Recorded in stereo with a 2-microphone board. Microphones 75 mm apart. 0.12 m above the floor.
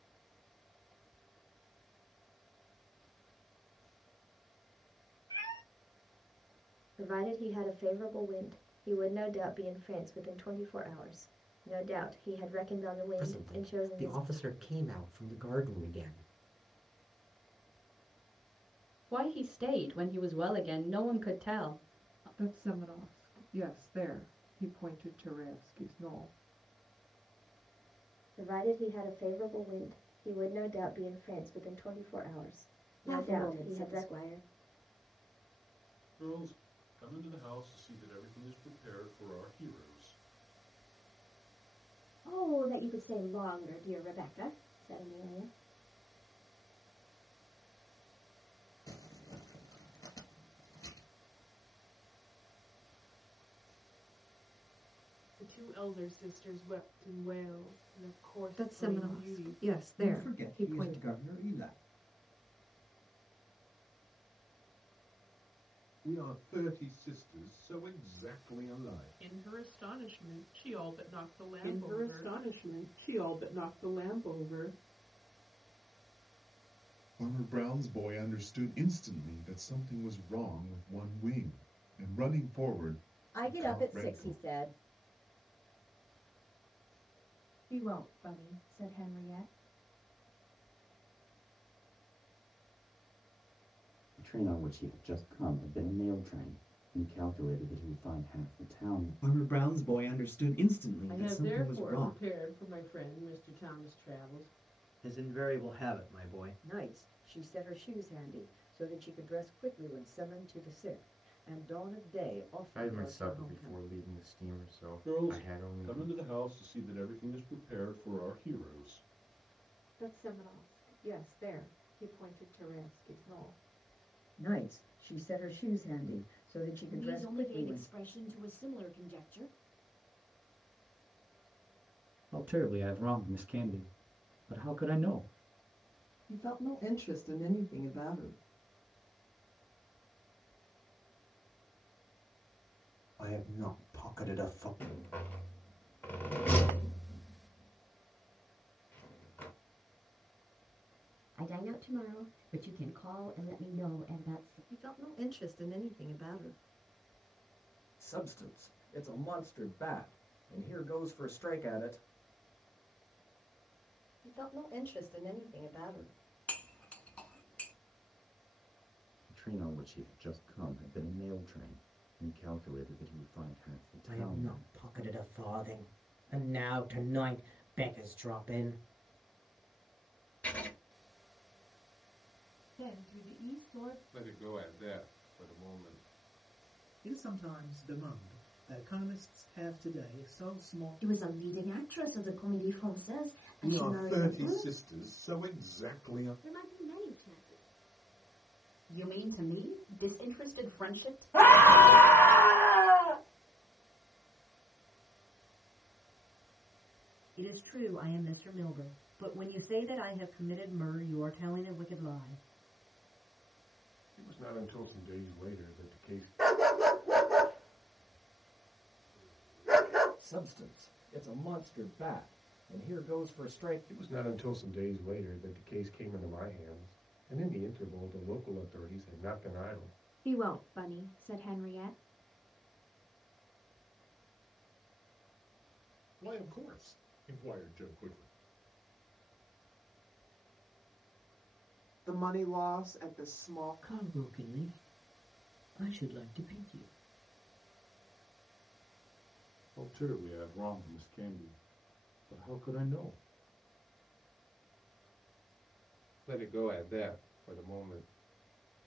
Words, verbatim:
Provided he had a favorable wind, he would no doubt be in France within twenty-four hours. No doubt he had reckoned on the wind Presently, and chosen the his... officer came out from the guard-room again. Why he stayed when he was well again, no one could tell. That's Semenoff. Yes, there. He pointed to Raevski's knoll. Provided he had a favorable wind, he would no doubt be in France within twenty-four hours. No Half doubt he had that wire. Girls, come into the house to see that everything is prepared for our heroes. Oh, that you could stay longer, dear Rebecca, said Amelia. The two elder sisters wept and wailed, and of course that's Semenoff. Yes, there. Don't forget, he, he pointed. Is the governor Eli. We are thirty sisters, so exactly alike. In her astonishment, she all but knocked the lamp In over. In her astonishment, she all but knocked the lamp over. Farmer Brown's boy understood instantly that something was wrong with one wing, and running forward... I get up at six, he said. He won't, Bunny, said Henriette. The train on which he had just come had been a mail train, and he calculated that he would find half the town. Farmer Brown's boy understood instantly I that something was wrong. I have therefore prepared for my friend, Mister Thomas Travels. His invariable habit, my boy. Nights, she set her shoes handy, so that she could dress quickly when summoned to the sick. And dawn of day often I had my supper before leaving the steamer, so Girls, I had only... come into the house to see that everything is prepared for our heroes. That's Semenoff. Yes, there. He pointed to Raevski's knoll. Nights, she set her shoes handy, so that she could dress quickly. These only gave expression to a similar conjecture. How terribly I have wronged Miss Candy. But how could I know? He felt no interest in anything about her. I have not pocketed a fucking... I dine out tomorrow, but you can call and let me know, and that's... He felt no interest in anything about her. Substance. It's a monster bat, and here goes for a strike at it. He felt no interest in anything about her. The train on which he had just come had been a mail train. He calculated that he would find half the town. I have not pocketed a farthing. And now, tonight, beggars drop in. Then, through the east door... Let it go at that for the moment. It is sometimes the monde that economists have today so small... She was a leading actress of the Comédie Française. We are thirty sisters, so exactly... A... There might be many chances. You mean to me? Disinterested friendships? Ah! It is true I am Mister Milburn, but when you say that I have committed murder, you are telling a wicked lie. It was not until some days later that the case... Substance. It's a monster bat, and here goes for a strike. It was not until some days later that the case came into my hands. And in the interval, the local authorities had not been idle. He won't, Bunny, said Henriette. Why, of course, inquired Joe quickly. The money loss at the small... Heartbrokenly, I should like to paint you. How terribly I have wronged Miss Candy. But how could I know? Let it go at that for the moment.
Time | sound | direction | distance
5.3 | a cat meowing | 70° left (ahead or behind) | 1.7 m
7.0 | a woman speaking | 5° right (ahead or behind) | 1.1 m
13.2 | a man speaking | 5° right (ahead or behind) | 1.2 m
19.1 | a woman speaking | 15° right (ahead or behind) | 1.3 m
22.4 | a woman speaking | 20° right (ahead or behind) | 1.7 m
28.4 | a woman speaking | 30° left (ahead or behind) | 2 m
33.1 | a woman speaking | 40° left (ahead or behind) | 1.6 m
36.2 | a man speaking | 5° right (ahead or behind) | 1.7 m
42.2 | a woman speaking | 20° left (ahead or behind) | 2 m
48.9 | crumpling | 55° left (ahead or behind) | 1.9 m
55.4 | a woman speaking | 15° right (ahead or behind) | 1.2 m
58.6 | a woman speaking | centre (ahead or behind) | 1.1 m
60.0 | a man speaking | 35° left (ahead or behind) | 1.4 m
66.0 | a man speaking | 25° left (ahead or behind) | 2.5 m
69.2 | a woman speaking | 20° right (ahead or behind) | 1.1 m
71.6 | a woman speaking | 30° left (ahead or behind) | 2 m
77.2 | a man speaking | centre (ahead or behind) | 2 m
83.3 | a woman speaking | 40° left (ahead or behind) | 1.5 m
87.7 | a woman speaking | 35° left (ahead or behind) | 1.6 m
94.2 | a man speaking | 15° left (ahead or behind) | 2.5 m
99.2 | a man speaking | 30° left (ahead or behind) | 1.4 m
101.1 | a woman speaking | 30° left (ahead or behind) | 1.2 m
105.0 | a man speaking | centre (ahead or behind) | 1.0 m
106.6 | a woman speaking | 5° right (ahead or behind) | 1.1 m
112.8 | a man speaking | 5° right (ahead or behind) | 1.5 m
115.0 | a man speaking | 15° right (ahead or behind) | 2.5 m
120.0 | a woman speaking | 30° left (ahead or behind) | 2 m
124.4 | a woman speaking | 30° left (ahead or behind) | 1.7 m
126.9 | a woman speaking | 25° left (ahead or behind) | 1.1 m
132.3 | a man speaking | 25° right (ahead or behind) | 1.5 m
136.3 | a woman speaking | 40° left (ahead or behind) | 2.5 m
143.2 | a man speaking | 45° left (ahead or behind) | 2 m
144.8 | a rattle | 30° left (ahead or behind) | 0.7 m
151.3 | a woman speaking | 25° right (ahead or behind) | 1.3 m
154.7 | a woman speaking | centre (ahead or behind) | 1.1 m
158.0 | a man speaking | 35° left (ahead or behind) | 1.3 m
164.2 | a woman speaking | 25° left (ahead or behind) | 3 m
166.5 | cutlery clinking | 20° left (ahead or behind) | 0.8 m
169.3 | a man speaking | centre (ahead or behind) | 1.0 m
174.1 | a man speaking | 20° right (ahead or behind) | 1.6 m
180.4 | writing | 25° left (ahead or behind) | 0.8 m
182.8 | a woman speaking | 25° left (ahead or behind) | 3 m
184.1 | a man speaking | 15° left (ahead or behind) | 1.4 m
187.0 | a man speaking | 15° right (ahead or behind) | 1.7 m
191.0 | a woman speaking | 20° left (ahead or behind) | 1.6 m
193.6 | a man speaking | 55° left (ahead or behind) | 2.0 m
196.4 | a woman speaking | 20° left (ahead or behind) | 1.5 m
198.9 | a woman speaking | 25° left (ahead or behind) | 3 m
201.3 | a scream | 25° left (ahead or behind) | 2.5 m
207.4 | a woman speaking | 25° right (ahead or behind) | 1.2 m
214.2 | a man speaking | 25° left (ahead or behind) | 1.6 m
216.4 | a dog barking | 5° right (ahead or behind) | 0.6 m
220.2 | a man speaking | 15° right (ahead or behind) | 2 m
223.9 | a man speaking | centre (ahead or behind) | 2.5 m
230.2 | a woman speaking | 20° left (ahead or behind) | 1.1 m
236.2 | a man speaking | centre (ahead or behind) | 1.7 m
242.1 | a woman speaking | 30° left (ahead or behind) | 2 m
243.8 | a man speaking | 15° right (ahead or behind) | 2 m
249.8 | a man speaking | 20° left (ahead or behind) | 1.3 m
256.3 | a man speaking | 5° left (ahead or behind) | 2 m